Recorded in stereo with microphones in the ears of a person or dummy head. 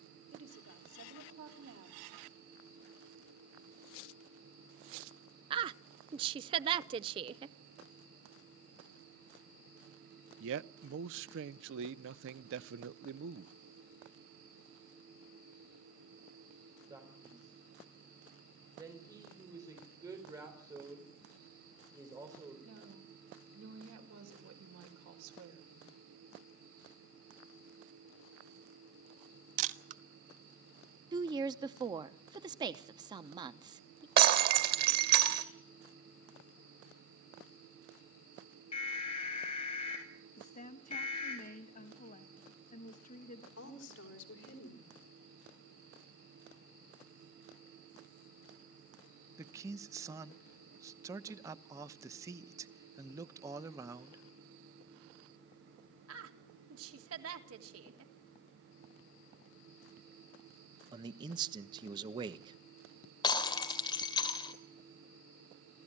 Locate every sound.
0.3 s a woman speaking: 80° right, 4 m
5.5 s a woman speaking: 25° right (ahead or behind), 0.7 m
10.4 s a man speaking: 65° right (ahead or behind), 0.8 m
16.9 s a man speaking: 15° right (ahead or behind), 4.5 m
22.6 s a woman speaking: 80° right, 4 m
29.6 s a camera shutter: 40° right (ahead or behind), 1.1 m
31.1 s a woman speaking: 20° right (ahead or behind), 0.9 m
34.2 s breaking glass: 55° right (ahead or behind), 2 m
38.7 s an alarm: 35° left (ahead or behind), 8 m
40.4 s a woman speaking: 40° left (ahead or behind), 1.3 m
43.6 s a woman speaking: 70° left (ahead or behind), 5 m
49.4 s a man speaking: 15° right (ahead or behind), 0.9 m
56.1 s a woman speaking: 80° right, 3 m
60.9 s a man speaking: 20° right (ahead or behind), 1.3 m
63.2 s breaking glass: 25° left (ahead or behind), 2.5 m